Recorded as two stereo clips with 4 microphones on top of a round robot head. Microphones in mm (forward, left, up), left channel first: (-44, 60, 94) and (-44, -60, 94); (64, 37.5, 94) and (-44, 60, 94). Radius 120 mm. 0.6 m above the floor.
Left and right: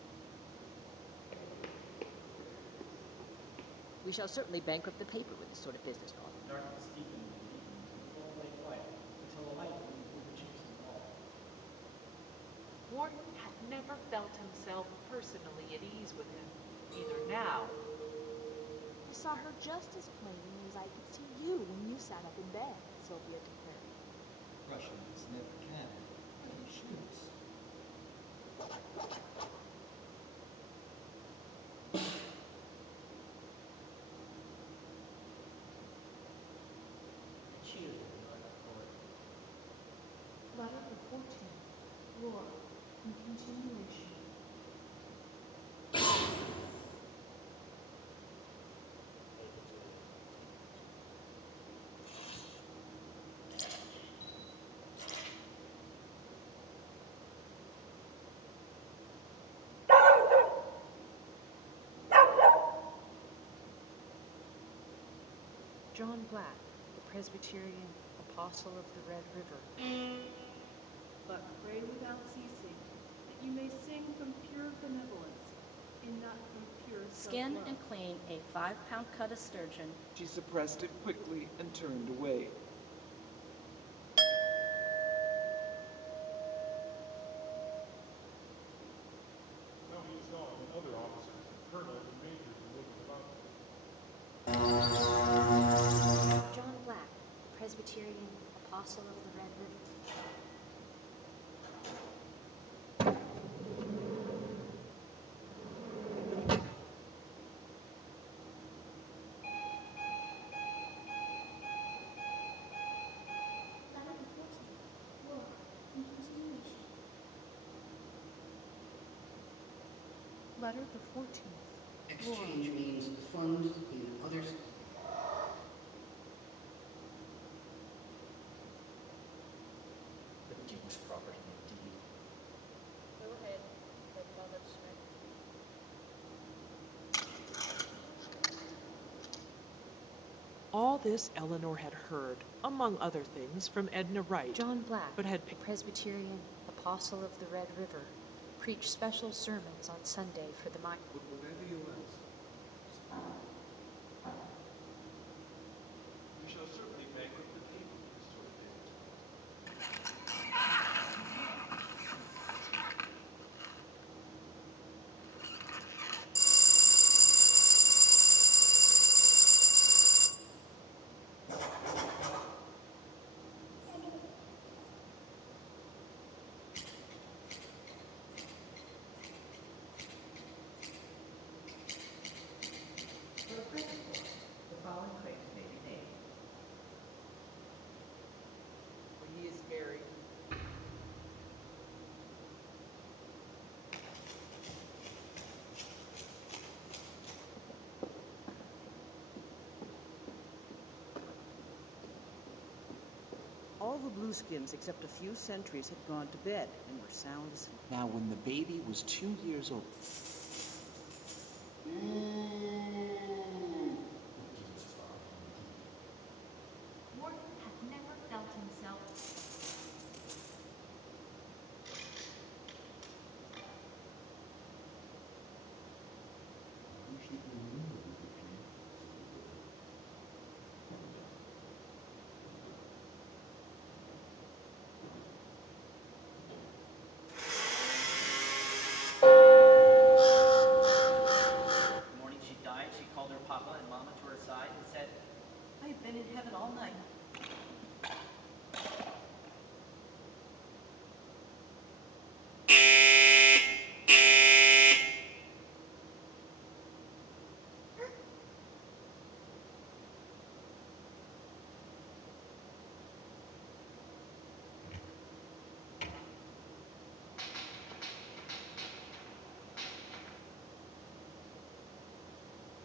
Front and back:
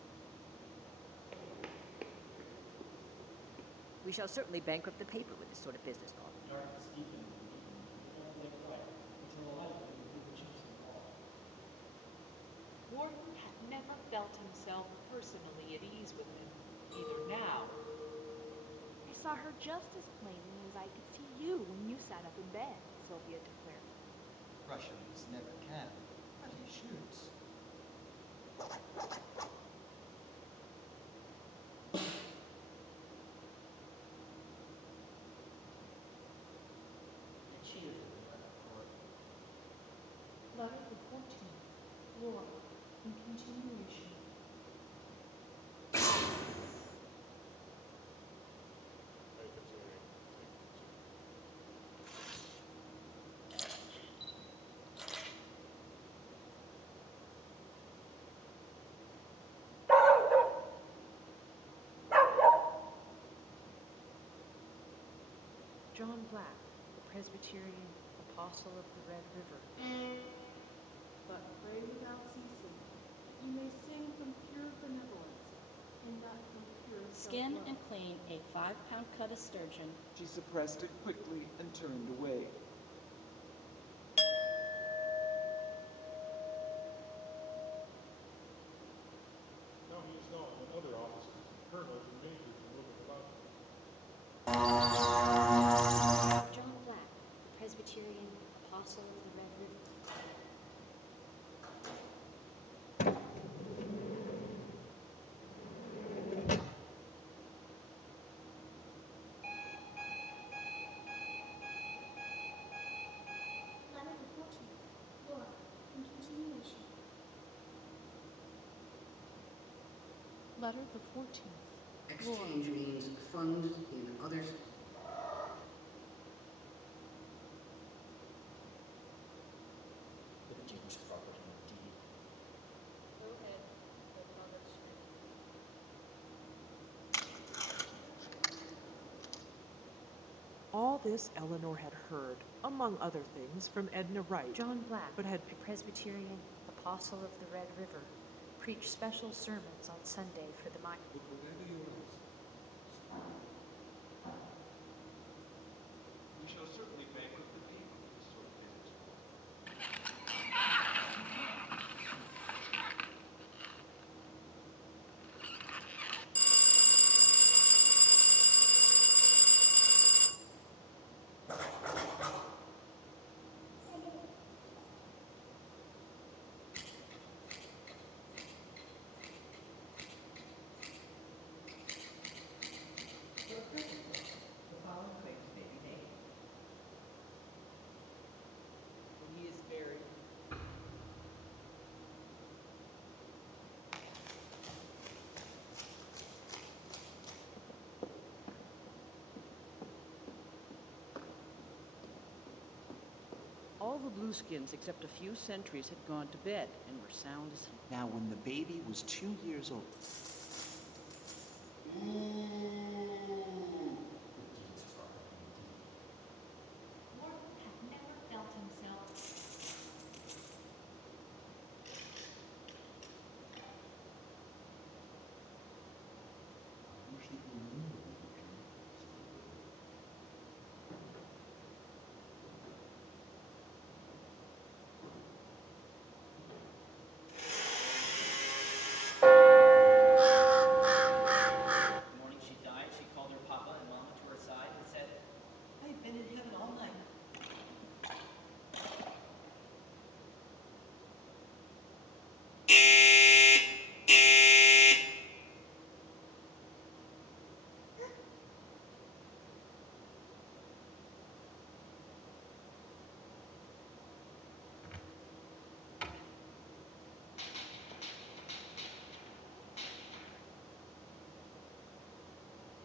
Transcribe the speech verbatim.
We shall certainly bankrupt the paper with this sort of business talk. Darkness deepened, and all lay quiet until a light gleamed through the chinks in the wall. Wharton had never felt himself personally at ease with him, either now. I saw her just as plainly as I could see you when you sat up in bed, Sophia declared. Russians never can, but he shoots. Letter the fourteenth, War, in continuation. Over to teenager. John Black, the Presbyterian Apostle of the Red River. But pray without ceasing, that you may sing from pure benevolence, and not from pure self-love. Skin and clean a five-pound cut of sturgeon. She suppressed it quickly and turned away. Now he saw when other officers, colonels and majors were moving about him. John Black, the Presbyterian Apostle of the Red River. Letter the fourteenth, Laura, in continuation. Letter the fourteenth. Exchange Laura. Means funds in others. The Duke's property indeed. Go ahead, said Father Schmidt. All this Eleanor had heard, among other things, from Edna Wright. John Black, but had the Presbyterian Apostle of the Red River, preached special sermons on Sunday for the mi- But whatever your answer, we shall certainly bankrupt the paper with this sort of business talk. For the principal, the following claims may be made. When he is buried, all the Blueskins, except a few sentries, had gone to bed and were sound asleep. Now, when the baby was two years old, the Duke's property indeed. Wharton had never felt himself. I wish it were more than a dream, said the widow. The morning she died, she called her papa and mama to her side and said, I've been in heaven all night.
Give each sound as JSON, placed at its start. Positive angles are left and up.
{"t": 1.3, "sound": "footsteps", "azimuth_deg": 85, "distance_m": 1.2}
{"t": 4.0, "sound": "a man speaking", "azimuth_deg": 120, "distance_m": 0.6}
{"t": 6.4, "sound": "a man speaking", "azimuth_deg": 5, "distance_m": 8.5}
{"t": 12.9, "sound": "a woman speaking", "azimuth_deg": -5, "distance_m": 2.0}
{"t": 16.9, "sound": "a clink", "azimuth_deg": 25, "distance_m": 6.0}
{"t": 19.1, "sound": "a woman speaking", "azimuth_deg": 105, "distance_m": 0.8}
{"t": 24.6, "sound": "a man speaking", "azimuth_deg": 75, "distance_m": 4.0}
{"t": 28.6, "sound": "a zipper", "azimuth_deg": 50, "distance_m": 1.5}
{"t": 31.9, "sound": "a snare drum", "azimuth_deg": 40, "distance_m": 6.0}
{"t": 37.5, "sound": "a man speaking", "azimuth_deg": 35, "distance_m": 7.0}
{"t": 40.5, "sound": "a woman speaking", "azimuth_deg": 25, "distance_m": 3.0}
{"t": 45.9, "sound": "an explosion", "azimuth_deg": 50, "distance_m": 2.0}
{"t": 49.4, "sound": "tearing paper", "azimuth_deg": 75, "distance_m": 2.0}
{"t": 53.5, "sound": "a camera shutter", "azimuth_deg": 80, "distance_m": 9.5}
{"t": 59.9, "sound": "a dog barking", "azimuth_deg": -105, "distance_m": 1.0}
{"t": 65.9, "sound": "a woman speaking", "azimuth_deg": -140, "distance_m": 1.1}
{"t": 69.8, "sound": "a violin", "azimuth_deg": -65, "distance_m": 1.6}
{"t": 71.3, "sound": "a woman speaking", "azimuth_deg": -65, "distance_m": 1.9}
{"t": 77.1, "sound": "a woman speaking", "azimuth_deg": 0, "distance_m": 1.3}
{"t": 80.2, "sound": "a woman speaking", "azimuth_deg": -60, "distance_m": 1.4}
{"t": 84.2, "sound": "a clink", "azimuth_deg": -35, "distance_m": 0.9}
{"t": 89.9, "sound": "a man speaking", "azimuth_deg": 30, "distance_m": 2.5}
{"t": 94.5, "sound": "a bird", "azimuth_deg": 70, "distance_m": 1.0}
{"t": 96.5, "sound": "a woman speaking", "azimuth_deg": -25, "distance_m": 1.9}
{"t": 99.8, "sound": "a microwave", "azimuth_deg": 50, "distance_m": 8.5}
{"t": 103.0, "sound": "a sliding door", "azimuth_deg": -35, "distance_m": 0.6}
{"t": 109.4, "sound": "an alarm clock", "azimuth_deg": 80, "distance_m": 7.0}
{"t": 113.9, "sound": "a woman speaking", "azimuth_deg": 80, "distance_m": 9.5}
{"t": 120.6, "sound": "a woman speaking", "azimuth_deg": 25, "distance_m": 1.1}
{"t": 122.1, "sound": "a man speaking", "azimuth_deg": 55, "distance_m": 7.0}
{"t": 124.6, "sound": "a cat meowing", "azimuth_deg": -75, "distance_m": 1.7}
{"t": 130.5, "sound": "a man speaking", "azimuth_deg": -5, "distance_m": 3.5}
{"t": 133.2, "sound": "a woman speaking", "azimuth_deg": -35, "distance_m": 3.5}
{"t": 137.1, "sound": "tape being pulled", "azimuth_deg": 40, "distance_m": 1.5}
{"t": 140.7, "sound": "a woman speaking", "azimuth_deg": -170, "distance_m": 0.7}
{"t": 144.5, "sound": "a woman speaking", "azimuth_deg": -135, "distance_m": 1.0}
{"t": 151.1, "sound": "a man speaking", "azimuth_deg": 5, "distance_m": 6.0}
{"t": 153.1, "sound": "an explosion", "azimuth_deg": 15, "distance_m": 6.0}
{"t": 156.4, "sound": "a man speaking", "azimuth_deg": 30, "distance_m": 5.5}
{"t": 159.7, "sound": "a sliding door", "azimuth_deg": 55, "distance_m": 1.0}
{"t": 166.3, "sound": "a bell", "azimuth_deg": 55, "distance_m": 0.7}
{"t": 171.5, "sound": "a zipper", "azimuth_deg": 65, "distance_m": 8.0}
{"t": 173.7, "sound": "a child speaking", "azimuth_deg": 55, "distance_m": 7.5}
{"t": 176.7, "sound": "scissors", "azimuth_deg": 65, "distance_m": 9.0}
{"t": 183.5, "sound": "a man speaking", "azimuth_deg": 10, "distance_m": 9.5}
{"t": 189.2, "sound": "a woman speaking", "azimuth_deg": -25, "distance_m": 2.5}
{"t": 190.5, "sound": "an explosion", "azimuth_deg": -85, "distance_m": 1.9}
{"t": 193.9, "sound": "running footsteps", "azimuth_deg": 75, "distance_m": 5.5}
{"t": 197.6, "sound": "running footsteps", "azimuth_deg": 20, "distance_m": 3.0}
{"t": 203.8, "sound": "a woman speaking", "azimuth_deg": 105, "distance_m": 0.7}
{"t": 207.9, "sound": "a man speaking", "azimuth_deg": -95, "distance_m": 1.1}
{"t": 209.9, "sound": "a dropped coin", "azimuth_deg": 45, "distance_m": 8.0}
{"t": 211.8, "sound": "a shout", "azimuth_deg": -10, "distance_m": 7.0}
{"t": 214.4, "sound": "a man speaking", "azimuth_deg": 45, "distance_m": 8.5}
{"t": 217.1, "sound": "a woman speaking", "azimuth_deg": 0, "distance_m": 6.0}
{"t": 219.1, "sound": "a dropped coin", "azimuth_deg": 10, "distance_m": 6.0}
{"t": 221.8, "sound": "crushing", "azimuth_deg": -25, "distance_m": 8.0}
{"t": 226.9, "sound": "a man speaking", "azimuth_deg": 70, "distance_m": 9.5}
{"t": 230.9, "sound": "footsteps", "azimuth_deg": 55, "distance_m": 9.5}
{"t": 237.3, "sound": "a blender", "azimuth_deg": 0, "distance_m": 6.5}
{"t": 239.2, "sound": "a bell", "azimuth_deg": 95, "distance_m": 1.0}
{"t": 242.1, "sound": "a man speaking", "azimuth_deg": -15, "distance_m": 6.0}
{"t": 247.3, "sound": "crushing", "azimuth_deg": -25, "distance_m": 8.5}
{"t": 252.7, "sound": "an alarm", "azimuth_deg": -10, "distance_m": 1.4}
{"t": 258.0, "sound": "a gasp", "azimuth_deg": -10, "distance_m": 2.0}
{"t": 264.8, "sound": "a cupboard door", "azimuth_deg": 65, "distance_m": 2.0}
{"t": 267.4, "sound": "a gunshot", "azimuth_deg": 10, "distance_m": 3.5}